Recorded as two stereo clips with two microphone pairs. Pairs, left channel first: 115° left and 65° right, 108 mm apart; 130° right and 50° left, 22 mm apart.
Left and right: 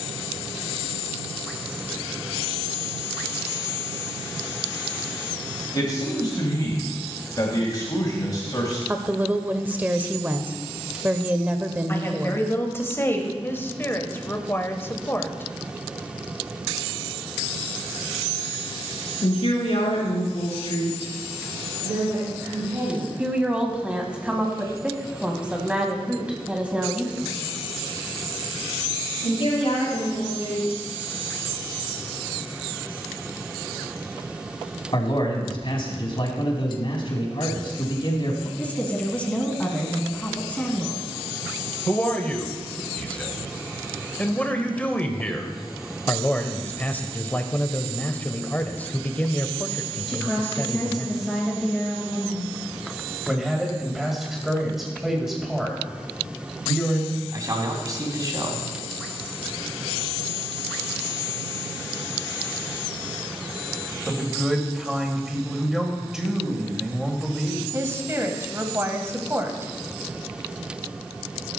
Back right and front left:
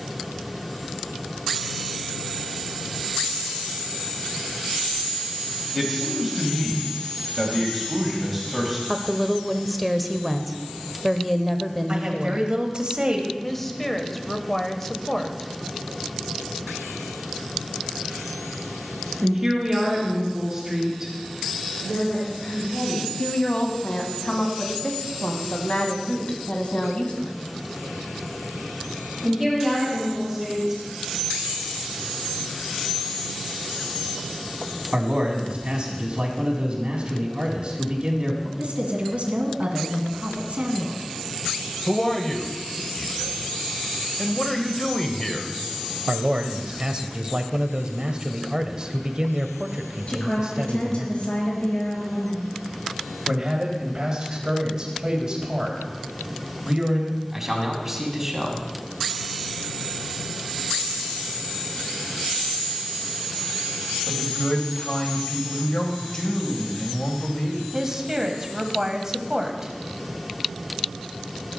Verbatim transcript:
It seems to me that the exclusionist thirsts. Up the little wooden stairs he went, where he had never been before. I have very little to say to his spirit's required support. And here we are on Wall Street. Hey, two-year-old plants come up with thick clumps of matted root that is now useless. And here we are on Wall Street. Our Lord in this passage is like one of those masterly artists who begin their... This visitor was no other than the prophet Samuel. Who are you? He said. And what are you doing here? Our Lord in this passage is like one of those masterly artists who begin their portrait painting to cross the to the side of the narrow woman. When habit and past experience play this part, we are in... I shall now proceed to show. But the good, kind people who don't do, they won't believe. His spirits required support.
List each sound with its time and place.
5.7 s a man speaking: 140° left, 2 m
8.9 s a woman speaking: 35° right, 0.9 m
11.9 s a woman speaking: 60° left, 1.7 m
13.4 s a woman speaking: 160° left, 1.1 m
19.2 s a woman speaking: 120° left, 3.5 m
21.8 s a woman speaking: 135° right, 5.5 m
23.2 s a woman speaking: 145° right, 2.5 m
29.2 s a woman speaking: 130° left, 5 m
34.9 s a man speaking: 85° left, 3 m
38.6 s a woman speaking: 35° left, 2.5 m
41.9 s a man speaking: 175° left, 1.3 m
46.1 s a man speaking: 50° left, 1.0 m
50.1 s a woman speaking: 155° right, 4 m
53.3 s a man speaking: 20° left, 2.0 m
57.3 s a man speaking: 20° right, 2.5 m
64.1 s a man speaking: 150° right, 1.7 m
67.7 s a woman speaking: 10° right, 1.4 m